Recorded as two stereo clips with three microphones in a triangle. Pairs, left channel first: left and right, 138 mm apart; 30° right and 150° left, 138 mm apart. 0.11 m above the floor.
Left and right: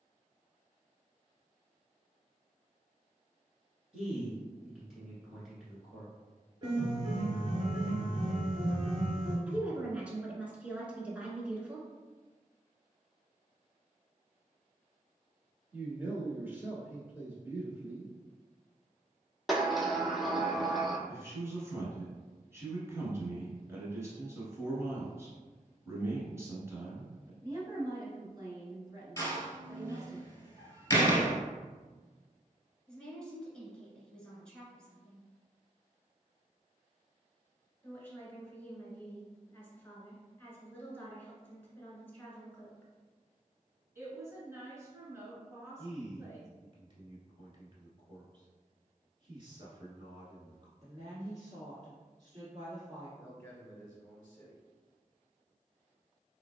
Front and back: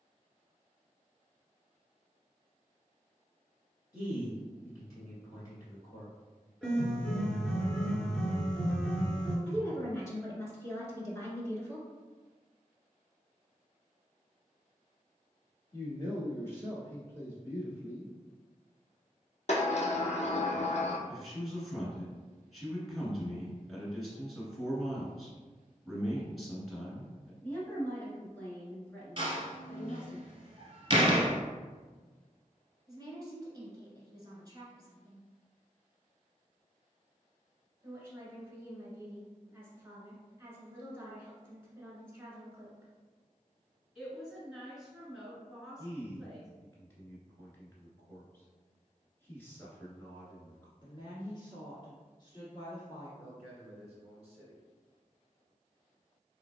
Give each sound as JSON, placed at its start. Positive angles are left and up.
{"t": 3.9, "sound": "a man speaking", "azimuth_deg": -5, "distance_m": 1.6}
{"t": 6.6, "sound": "a piano", "azimuth_deg": -120, "distance_m": 1.6}
{"t": 9.5, "sound": "a woman speaking", "azimuth_deg": -30, "distance_m": 1.1}
{"t": 15.7, "sound": "a man speaking", "azimuth_deg": -50, "distance_m": 1.3}
{"t": 19.5, "sound": "a sliding door", "azimuth_deg": 0, "distance_m": 0.7}
{"t": 21.1, "sound": "a man speaking", "azimuth_deg": -120, "distance_m": 1.3}
{"t": 27.4, "sound": "a woman speaking", "azimuth_deg": -95, "distance_m": 1.5}
{"t": 29.2, "sound": "a door slam", "azimuth_deg": 140, "distance_m": 1.1}
{"t": 32.9, "sound": "a woman speaking", "azimuth_deg": 165, "distance_m": 1.2}
{"t": 37.8, "sound": "a woman speaking", "azimuth_deg": 135, "distance_m": 1.1}
{"t": 44.0, "sound": "a woman speaking", "azimuth_deg": -130, "distance_m": 1.2}
{"t": 45.8, "sound": "a man speaking", "azimuth_deg": -90, "distance_m": 1.2}
{"t": 50.8, "sound": "a woman speaking", "azimuth_deg": -55, "distance_m": 1.4}
{"t": 53.2, "sound": "a man speaking", "azimuth_deg": 65, "distance_m": 1.7}